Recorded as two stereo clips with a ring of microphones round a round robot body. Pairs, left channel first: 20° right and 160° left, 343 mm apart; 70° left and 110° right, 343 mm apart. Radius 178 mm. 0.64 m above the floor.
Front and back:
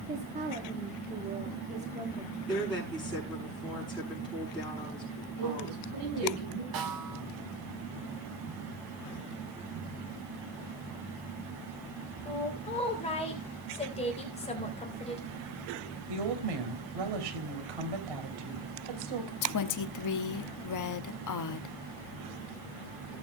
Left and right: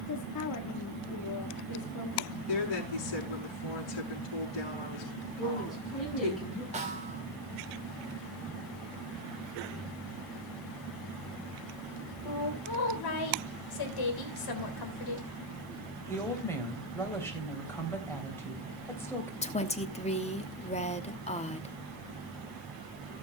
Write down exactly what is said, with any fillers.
There that he said when the florins had been pulled down on his walls. Oh, all right, said Davy, somewhat comforted. The old man, relishing the recumbent attitude, but still twenty-three, red, odd.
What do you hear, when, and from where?
0.1 s a woman speaking: 90° left, 1.5 m
2.5 s a woman speaking: 65° left, 6 m
5.4 s a woman speaking: 160° left, 6.5 m
6.7 s a snare drum: 175° left, 2.5 m
12.2 s a woman speaking: 50° left, 3.5 m
16.1 s a woman speaking: 150° left, 3.5 m
19.4 s a woman speaking: straight ahead, 1.2 m